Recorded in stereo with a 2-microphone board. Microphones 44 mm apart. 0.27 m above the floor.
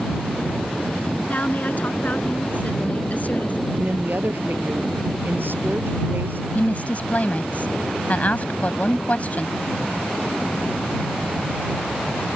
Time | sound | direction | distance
1.3 | a woman speaking | 40° left (ahead or behind) | ?
3.7 | a woman speaking | 50° right (ahead or behind) | ?
6.5 | a woman speaking | 35° left (ahead or behind) | ?